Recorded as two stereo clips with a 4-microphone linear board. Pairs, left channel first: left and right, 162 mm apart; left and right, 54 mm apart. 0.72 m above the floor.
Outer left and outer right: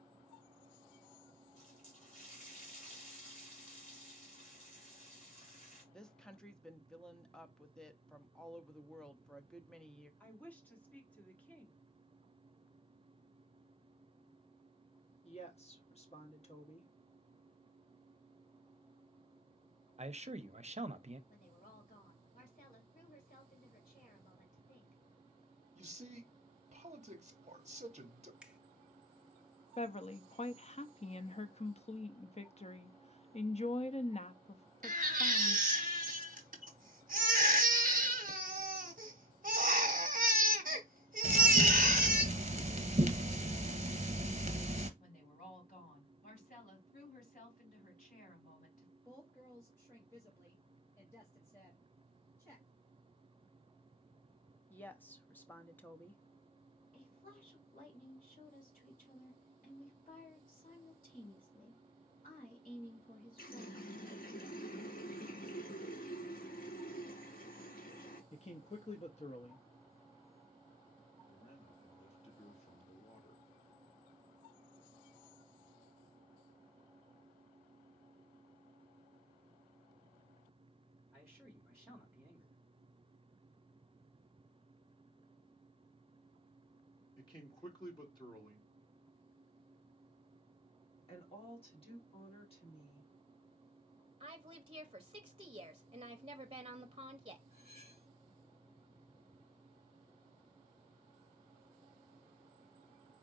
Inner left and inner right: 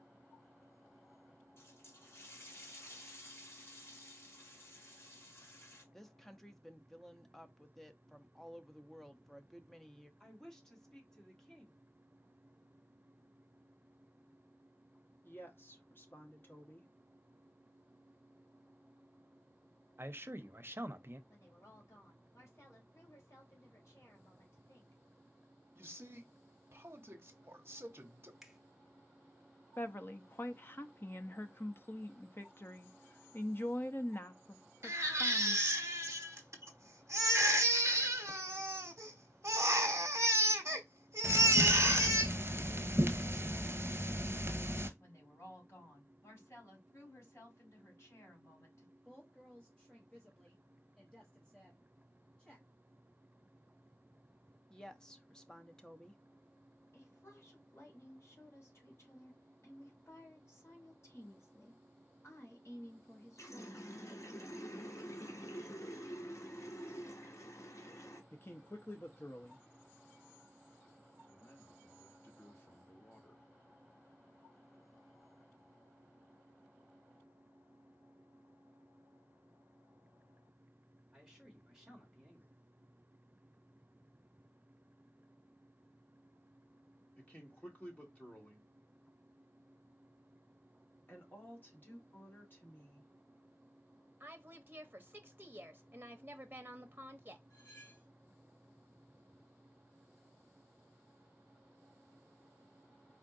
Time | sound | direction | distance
1.6 | a running tap | 50° left (ahead or behind) | 1.9 m
5.9 | a woman speaking | 5° left (ahead or behind) | 0.6 m
10.2 | a woman speaking | 10° left (ahead or behind) | 1.3 m
15.2 | a woman speaking | 40° left (ahead or behind) | 1.3 m
20.0 | a man speaking | 45° right (ahead or behind) | 0.6 m
21.3 | a woman speaking | 55° left (ahead or behind) | 2 m
25.8 | a man speaking | 45° right (ahead or behind) | 1.2 m
28.4 | a finger snap | 5° right (ahead or behind) | 0.7 m
29.8 | a woman speaking | 40° left (ahead or behind) | 0.5 m
34.8 | a baby crying | 55° right (ahead or behind) | 1.1 m
41.2 | a thud | 45° right (ahead or behind) | 0.9 m
45.0 | a woman speaking | 50° left (ahead or behind) | 3.5 m
49.0 | a woman speaking | 15° left (ahead or behind) | 1.1 m
54.7 | a woman speaking | 10° left (ahead or behind) | 0.6 m
56.9 | a woman speaking | 60° left (ahead or behind) | 3 m
63.4 | a running tap | 65° left (ahead or behind) | 0.8 m
68.3 | a man speaking | 40° left (ahead or behind) | 0.6 m
71.3 | a man speaking | 40° left (ahead or behind) | 0.9 m
81.1 | a man speaking | centre (ahead or behind) | 1.5 m
87.2 | a man speaking | 30° left (ahead or behind) | 2 m
91.1 | a woman speaking | 35° left (ahead or behind) | 2 m
94.2 | a woman speaking | 35° right (ahead or behind) | 0.6 m
97.5 | cutlery clinking | 65° left (ahead or behind) | 2 m